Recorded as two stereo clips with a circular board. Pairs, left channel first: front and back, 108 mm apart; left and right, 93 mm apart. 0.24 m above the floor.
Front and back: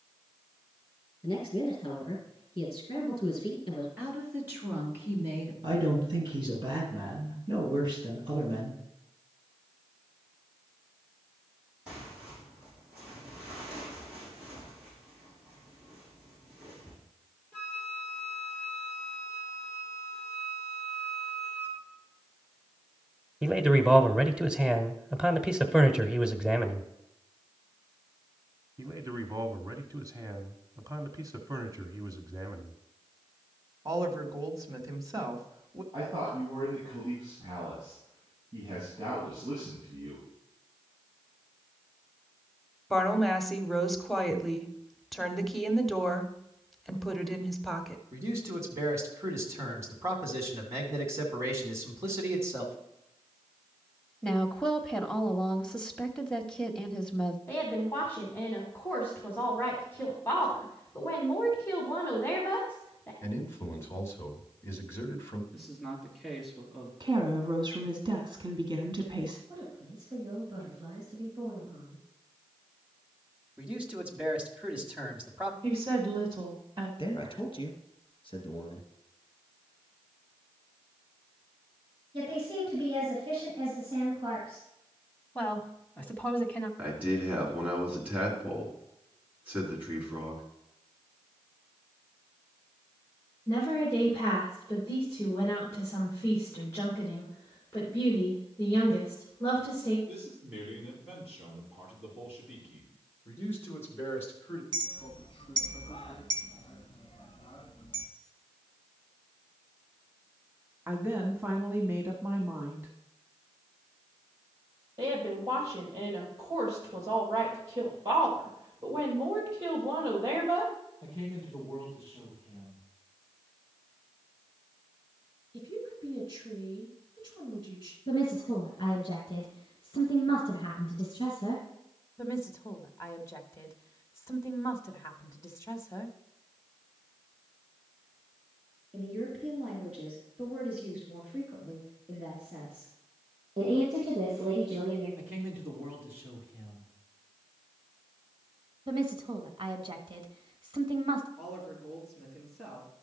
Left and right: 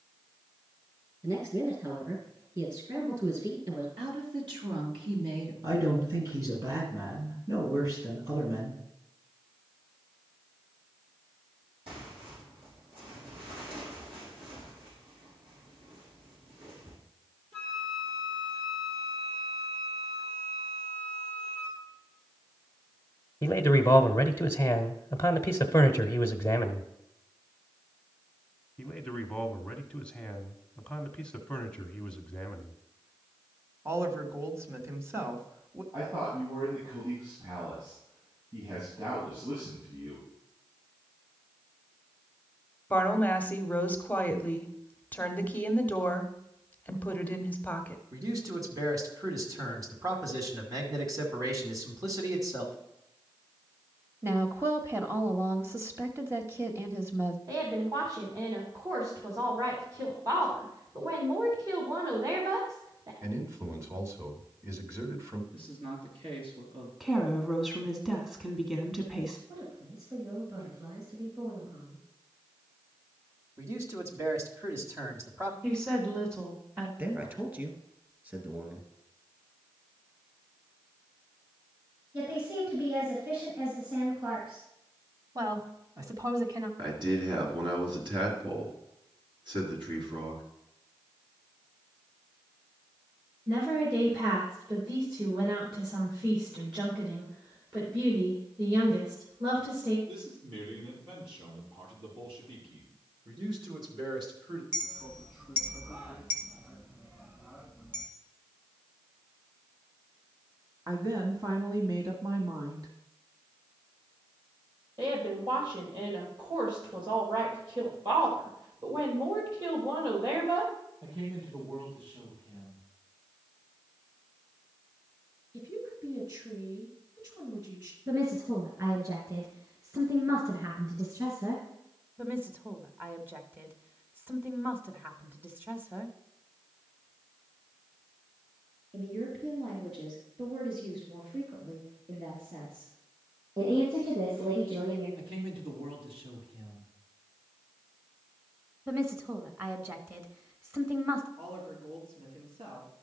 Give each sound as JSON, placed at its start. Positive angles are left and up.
{"t": 1.2, "sound": "a woman speaking", "azimuth_deg": -45, "distance_m": 4.5}
{"t": 4.0, "sound": "a woman speaking", "azimuth_deg": -110, "distance_m": 3.5}
{"t": 5.6, "sound": "a man speaking", "azimuth_deg": -135, "distance_m": 6.0}
{"t": 11.9, "sound": "tearing paper", "azimuth_deg": -100, "distance_m": 5.5}
{"t": 17.5, "sound": "a flute", "azimuth_deg": -70, "distance_m": 3.5}
{"t": 23.4, "sound": "a man speaking", "azimuth_deg": 110, "distance_m": 1.0}
{"t": 28.8, "sound": "a man speaking", "azimuth_deg": 160, "distance_m": 1.2}
{"t": 33.9, "sound": "a woman speaking", "azimuth_deg": -140, "distance_m": 1.3}
{"t": 35.9, "sound": "a man speaking", "azimuth_deg": -130, "distance_m": 6.0}
{"t": 42.9, "sound": "a woman speaking", "azimuth_deg": 85, "distance_m": 0.9}
{"t": 48.1, "sound": "a man speaking", "azimuth_deg": -125, "distance_m": 2.0}
{"t": 54.2, "sound": "a woman speaking", "azimuth_deg": -75, "distance_m": 1.0}
{"t": 57.5, "sound": "a woman speaking", "azimuth_deg": -65, "distance_m": 1.9}
{"t": 63.2, "sound": "a man speaking", "azimuth_deg": -55, "distance_m": 1.6}
{"t": 65.5, "sound": "a man speaking", "azimuth_deg": -90, "distance_m": 3.5}
{"t": 67.0, "sound": "a woman speaking", "azimuth_deg": -175, "distance_m": 1.3}
{"t": 69.5, "sound": "a woman speaking", "azimuth_deg": -130, "distance_m": 3.5}
{"t": 73.6, "sound": "a man speaking", "azimuth_deg": -110, "distance_m": 1.6}
{"t": 75.6, "sound": "a woman speaking", "azimuth_deg": -140, "distance_m": 1.5}
{"t": 77.0, "sound": "a man speaking", "azimuth_deg": -25, "distance_m": 2.0}
{"t": 82.1, "sound": "a woman speaking", "azimuth_deg": -135, "distance_m": 3.5}
{"t": 85.3, "sound": "a woman speaking", "azimuth_deg": -70, "distance_m": 1.3}
{"t": 86.8, "sound": "a man speaking", "azimuth_deg": -105, "distance_m": 3.0}
{"t": 93.5, "sound": "a woman speaking", "azimuth_deg": -65, "distance_m": 3.5}
{"t": 100.1, "sound": "a man speaking", "azimuth_deg": -110, "distance_m": 5.0}
{"t": 103.2, "sound": "a man speaking", "azimuth_deg": -65, "distance_m": 3.5}
{"t": 104.7, "sound": "a clink", "azimuth_deg": -20, "distance_m": 1.4}
{"t": 110.9, "sound": "a woman speaking", "azimuth_deg": -115, "distance_m": 1.4}
{"t": 115.0, "sound": "a woman speaking", "azimuth_deg": -125, "distance_m": 5.0}
{"t": 121.0, "sound": "a man speaking", "azimuth_deg": -65, "distance_m": 5.0}
{"t": 125.5, "sound": "a woman speaking", "azimuth_deg": -135, "distance_m": 4.5}
{"t": 128.1, "sound": "a woman speaking", "azimuth_deg": -40, "distance_m": 3.5}
{"t": 132.2, "sound": "a woman speaking", "azimuth_deg": -40, "distance_m": 1.1}
{"t": 138.9, "sound": "a woman speaking", "azimuth_deg": -105, "distance_m": 4.0}
{"t": 143.6, "sound": "a woman speaking", "azimuth_deg": -140, "distance_m": 5.5}
{"t": 145.2, "sound": "a man speaking", "azimuth_deg": -110, "distance_m": 4.0}
{"t": 148.9, "sound": "a woman speaking", "azimuth_deg": -150, "distance_m": 1.6}
{"t": 151.4, "sound": "a woman speaking", "azimuth_deg": -85, "distance_m": 5.0}